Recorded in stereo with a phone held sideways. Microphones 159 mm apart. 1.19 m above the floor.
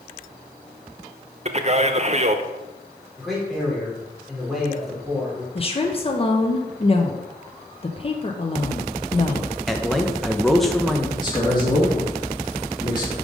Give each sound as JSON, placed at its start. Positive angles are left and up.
{"t": 1.4, "sound": "a man speaking", "side_deg": -45, "distance_m": 0.6}
{"t": 3.2, "sound": "a man speaking", "side_deg": 0, "distance_m": 3.0}
{"t": 5.5, "sound": "a woman speaking", "side_deg": 35, "distance_m": 0.7}
{"t": 9.7, "sound": "a man speaking", "side_deg": 0, "distance_m": 0.8}
{"t": 11.2, "sound": "a man speaking", "side_deg": 25, "distance_m": 2.5}